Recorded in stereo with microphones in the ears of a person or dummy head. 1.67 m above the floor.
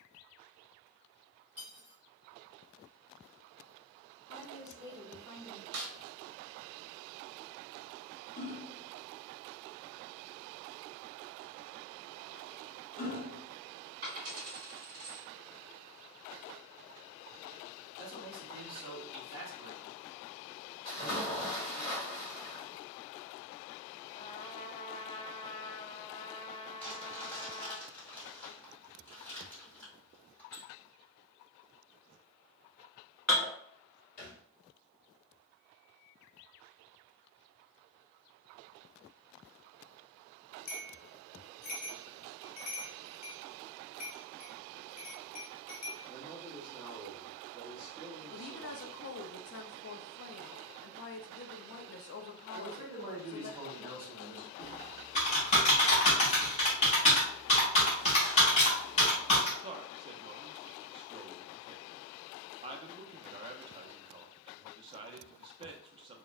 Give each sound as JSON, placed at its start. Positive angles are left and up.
{"t": 1.6, "sound": "cutlery clinking", "side_deg": -5, "distance_m": 1.3}
{"t": 4.3, "sound": "a woman speaking", "side_deg": 15, "distance_m": 1.5}
{"t": 5.7, "sound": "a snare drum", "side_deg": -60, "distance_m": 0.6}
{"t": 8.4, "sound": "hammering", "side_deg": 45, "distance_m": 0.5}
{"t": 14.0, "sound": "a dropped coin", "side_deg": -40, "distance_m": 1.9}
{"t": 18.0, "sound": "a man speaking", "side_deg": -25, "distance_m": 1.3}
{"t": 20.9, "sound": "a splash", "side_deg": 25, "distance_m": 1.5}
{"t": 24.2, "sound": "a trumpet", "side_deg": 25, "distance_m": 0.5}
{"t": 26.8, "sound": "crumpling", "side_deg": 10, "distance_m": 1.4}
{"t": 30.5, "sound": "dishes clattering", "side_deg": 0, "distance_m": 1.4}
{"t": 34.2, "sound": "a thud", "side_deg": 45, "distance_m": 1.3}
{"t": 40.7, "sound": "a bell", "side_deg": 40, "distance_m": 0.8}
{"t": 46.1, "sound": "a man speaking", "side_deg": -5, "distance_m": 1.1}
{"t": 48.3, "sound": "a woman speaking", "side_deg": 60, "distance_m": 0.6}
{"t": 52.5, "sound": "a man speaking", "side_deg": -15, "distance_m": 2.0}
{"t": 54.6, "sound": "typing on a keyboard", "side_deg": 30, "distance_m": 1.2}
{"t": 59.6, "sound": "a man speaking", "side_deg": -25, "distance_m": 0.6}